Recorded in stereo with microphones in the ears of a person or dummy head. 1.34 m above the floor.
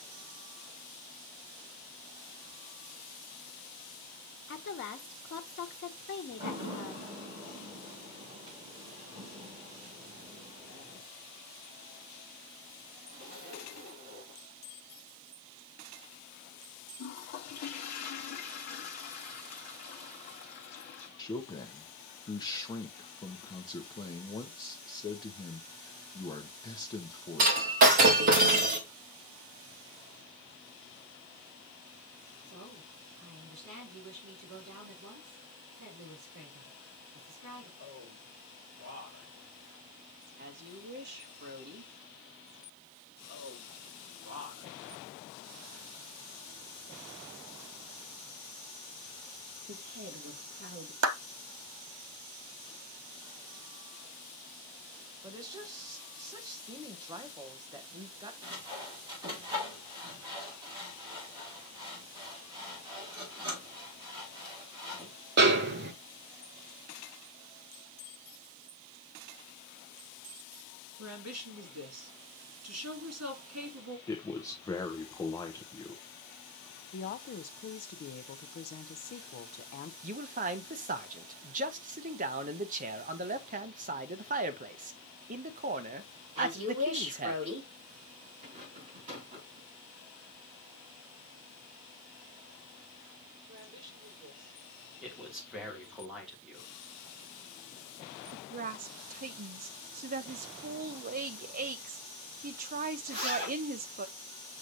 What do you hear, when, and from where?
4.5 s a woman speaking: 50° left (ahead or behind), 1.0 m
6.3 s a door slam: 20° right (ahead or behind), 3 m
13.1 s a zipper: 45° right (ahead or behind), 1.9 m
17.0 s a toilet flushing: 55° left (ahead or behind), 1.1 m
21.2 s a man speaking: 20° left (ahead or behind), 1.2 m
27.4 s breaking glass: 35° right (ahead or behind), 1.0 m
32.4 s a woman speaking: 70° right (ahead or behind), 3.5 m
37.8 s a man speaking: 55° right (ahead or behind), 4 m
40.4 s a woman speaking: 50° right (ahead or behind), 1.7 m
43.3 s a man speaking: 30° right (ahead or behind), 5 m
49.7 s a woman speaking: 50° right (ahead or behind), 1.3 m
51.0 s a clap: 80° right, 0.8 m
55.2 s a woman speaking: 20° right (ahead or behind), 1.0 m
58.4 s sawing: 20° right (ahead or behind), 3 m
65.4 s a snare drum: 50° right (ahead or behind), 0.7 m
71.0 s a woman speaking: 80° right, 2.5 m
74.1 s a man speaking: 15° left (ahead or behind), 0.9 m
76.9 s a woman speaking: 50° left (ahead or behind), 0.7 m
80.0 s a man speaking: 35° right (ahead or behind), 0.6 m
86.3 s a woman speaking: 30° right (ahead or behind), 4 m
88.4 s a rattle: 30° right (ahead or behind), 3 m
93.5 s a woman speaking: 20° right (ahead or behind), 5 m
95.0 s a man speaking: centre (ahead or behind), 2.5 m
98.3 s a woman speaking: 40° right (ahead or behind), 0.6 m
103.1 s a zipper: 30° right (ahead or behind), 4 m